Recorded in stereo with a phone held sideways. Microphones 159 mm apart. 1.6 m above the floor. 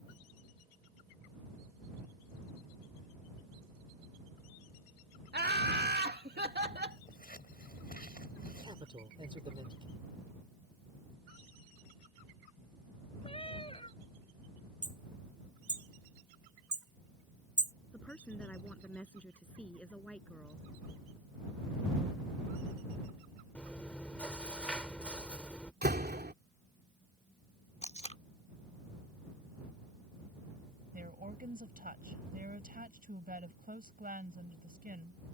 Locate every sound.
5.3 s laughter: 75° right (ahead or behind)
7.1 s scissors: 65° left (ahead or behind)
8.6 s a man speaking: 30° right (ahead or behind)
13.2 s a cat meowing: 35° left (ahead or behind)
14.8 s hammering: 45° right (ahead or behind)
17.9 s a woman speaking: 5° left (ahead or behind)
23.6 s chewing: 5° left (ahead or behind)
25.8 s a door slam: 75° right (ahead or behind)
27.8 s tape being pulled: 40° left (ahead or behind)
30.9 s a woman speaking: 60° right (ahead or behind)